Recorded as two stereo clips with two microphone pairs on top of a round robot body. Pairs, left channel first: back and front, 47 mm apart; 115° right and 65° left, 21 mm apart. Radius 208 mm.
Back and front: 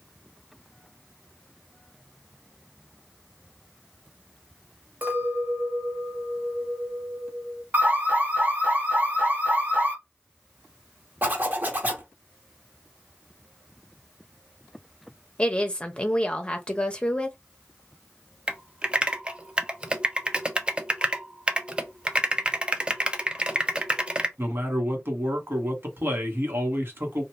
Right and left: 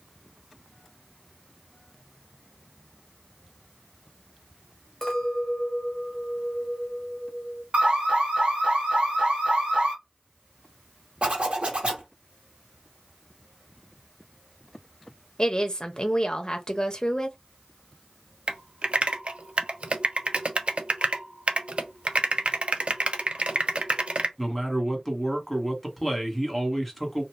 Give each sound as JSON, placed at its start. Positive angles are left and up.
{"t": 5.0, "sound": "a clink", "azimuth_deg": -50, "distance_m": 1.1}
{"t": 7.7, "sound": "an alarm", "azimuth_deg": 50, "distance_m": 1.8}
{"t": 11.2, "sound": "a zipper", "azimuth_deg": 45, "distance_m": 1.5}
{"t": 15.4, "sound": "a woman speaking", "azimuth_deg": -135, "distance_m": 0.8}
{"t": 18.5, "sound": "typing on a keyboard", "azimuth_deg": 70, "distance_m": 0.7}
{"t": 24.4, "sound": "a man speaking", "azimuth_deg": -35, "distance_m": 1.6}